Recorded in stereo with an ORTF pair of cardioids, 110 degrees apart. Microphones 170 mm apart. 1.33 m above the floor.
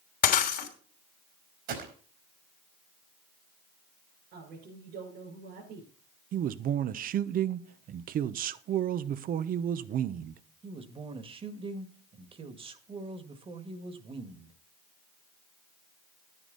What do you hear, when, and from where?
0.2 s breaking glass: 65° left, 3 m
1.7 s a gunshot: 70° right, 4 m
4.3 s a woman speaking: 70° right, 5.5 m
6.3 s a man speaking: 60° right, 1.0 m
10.6 s a man speaking: 30° right, 1.9 m